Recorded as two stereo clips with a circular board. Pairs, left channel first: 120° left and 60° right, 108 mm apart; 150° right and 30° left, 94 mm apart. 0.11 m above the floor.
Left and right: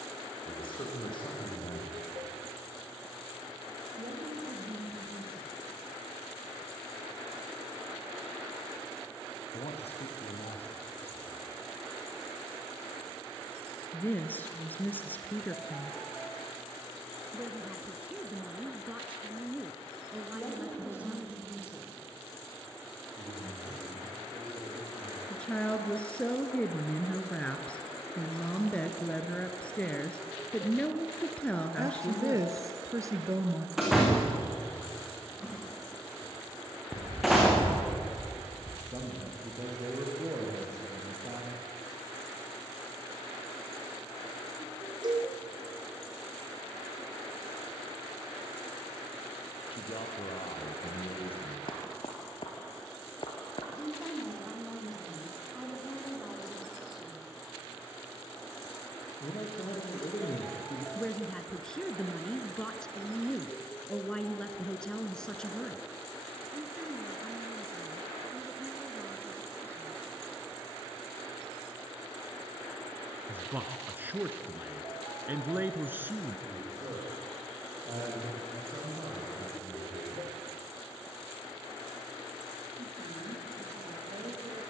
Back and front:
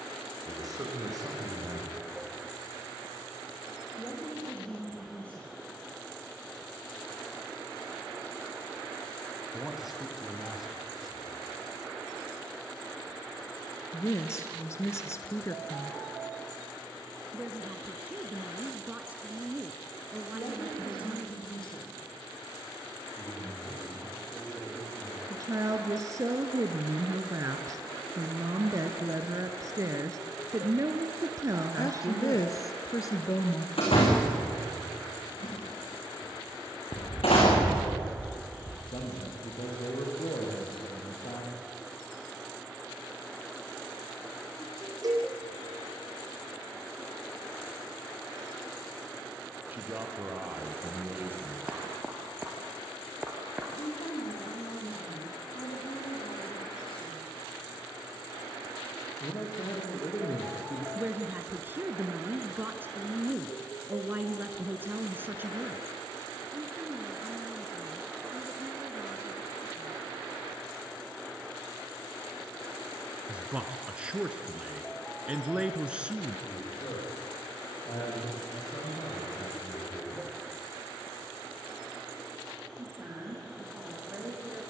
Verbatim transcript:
There's a certain there's something in there. What is the difficulty? You want to speak to your master. This was Missus Peterkin. There's an offer here, the man is not telling you. Or why you like this money to use it. The child was so hidden in her wraps when Mom Beck led her upstairs that no one could tell how After she this, Percy Beaumont. Sometimes because they were bored at the time. She dropped her eyes and he listened. Where he had procured the money, got telling you, or why you left the hotel in such a hurry. But a short delay, and later soon. He turned, called Ray to the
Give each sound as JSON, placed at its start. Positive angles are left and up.
{"t": 0.5, "sound": "a man speaking", "azimuth_deg": 80, "distance_m": 5.5}
{"t": 4.0, "sound": "a woman speaking", "azimuth_deg": -75, "distance_m": 4.0}
{"t": 9.5, "sound": "a man speaking", "azimuth_deg": 115, "distance_m": 3.5}
{"t": 13.9, "sound": "a woman speaking", "azimuth_deg": 180, "distance_m": 1.5}
{"t": 17.3, "sound": "a woman speaking", "azimuth_deg": -10, "distance_m": 1.2}
{"t": 20.3, "sound": "a woman speaking", "azimuth_deg": -175, "distance_m": 5.0}
{"t": 23.2, "sound": "a man speaking", "azimuth_deg": -80, "distance_m": 8.5}
{"t": 25.3, "sound": "a woman speaking", "azimuth_deg": 50, "distance_m": 1.3}
{"t": 31.8, "sound": "a woman speaking", "azimuth_deg": -110, "distance_m": 1.6}
{"t": 33.8, "sound": "a door slam", "azimuth_deg": -150, "distance_m": 6.5}
{"t": 38.9, "sound": "a man speaking", "azimuth_deg": -120, "distance_m": 5.0}
{"t": 45.0, "sound": "a cowbell", "azimuth_deg": -15, "distance_m": 4.0}
{"t": 49.7, "sound": "a man speaking", "azimuth_deg": 95, "distance_m": 3.0}
{"t": 51.7, "sound": "knocking", "azimuth_deg": 105, "distance_m": 2.5}
{"t": 53.8, "sound": "a woman speaking", "azimuth_deg": -145, "distance_m": 6.0}
{"t": 59.2, "sound": "a man speaking", "azimuth_deg": 165, "distance_m": 3.5}
{"t": 61.0, "sound": "a woman speaking", "azimuth_deg": 50, "distance_m": 1.1}
{"t": 66.5, "sound": "a woman speaking", "azimuth_deg": -10, "distance_m": 1.9}
{"t": 73.3, "sound": "a man speaking", "azimuth_deg": -25, "distance_m": 1.2}
{"t": 76.5, "sound": "a man speaking", "azimuth_deg": -110, "distance_m": 6.0}
{"t": 82.8, "sound": "a woman speaking", "azimuth_deg": -30, "distance_m": 8.5}